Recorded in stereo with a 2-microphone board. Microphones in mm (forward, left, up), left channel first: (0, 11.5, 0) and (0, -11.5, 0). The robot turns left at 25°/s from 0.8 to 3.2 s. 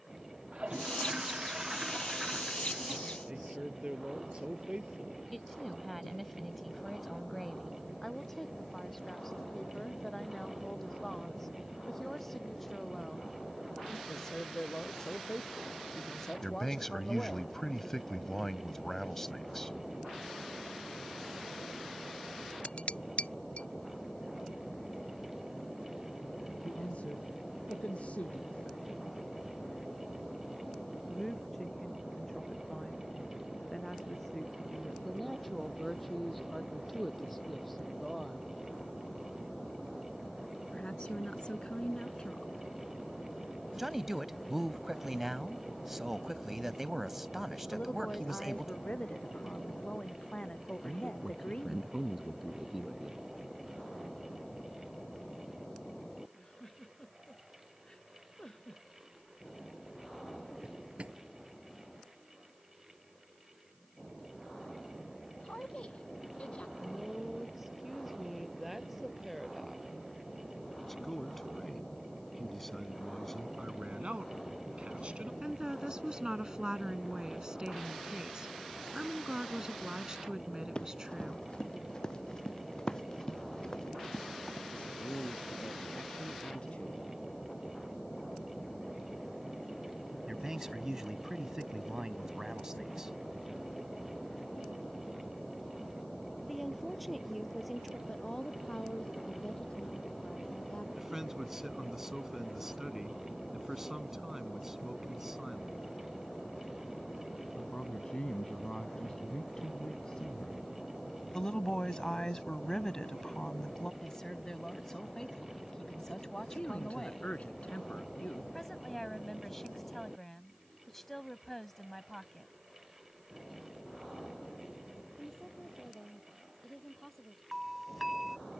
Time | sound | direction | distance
0.5 | a toilet flushing | 125° right | ?
3.3 | a man speaking | 45° right (ahead or behind) | ?
5.3 | a woman speaking | centre (ahead or behind) | ?
8.0 | a woman speaking | 10° left (ahead or behind) | ?
14.1 | a man speaking | 20° left (ahead or behind) | ?
16.4 | a man speaking | 20° left (ahead or behind) | ?
22.6 | dishes clattering | 65° left (ahead or behind) | ?
26.6 | a man speaking | 70° left (ahead or behind) | ?
31.1 | a woman speaking | 10° left (ahead or behind) | ?
35.0 | a man speaking | 5° left (ahead or behind) | ?
40.7 | a woman speaking | 40° left (ahead or behind) | ?
43.7 | a man speaking | 15° right (ahead or behind) | ?
47.7 | a woman speaking | 50° left (ahead or behind) | ?
50.8 | a man speaking | 15° right (ahead or behind) | ?
56.3 | a giggle | 25° left (ahead or behind) | ?
60.6 | a drawer | 65° right (ahead or behind) | ?
65.4 | a woman speaking | 50° left (ahead or behind) | ?
66.8 | a woman speaking | 15° right (ahead or behind) | ?
70.8 | a man speaking | 15° left (ahead or behind) | ?
73.6 | a man speaking | 55° right (ahead or behind) | ?
75.4 | a woman speaking | 35° right (ahead or behind) | ?
80.8 | running footsteps | 40° left (ahead or behind) | ?
84.7 | a man speaking | 55° left (ahead or behind) | ?
90.3 | a man speaking | 25° right (ahead or behind) | ?
96.5 | a woman speaking | 5° right (ahead or behind) | ?
98.1 | a woman speaking | 30° left (ahead or behind) | ?
101.0 | a man speaking | 20° right (ahead or behind) | ?
107.5 | a man speaking | 35° left (ahead or behind) | ?
111.3 | a woman speaking | 35° left (ahead or behind) | ?
114.0 | a man speaking | 25° left (ahead or behind) | ?
116.4 | a man speaking | 60° left (ahead or behind) | ?
118.5 | a woman speaking | 15° left (ahead or behind) | ?
125.2 | a woman speaking | 15° left (ahead or behind) | ?
127.5 | a doorbell | 5° right (ahead or behind) | ?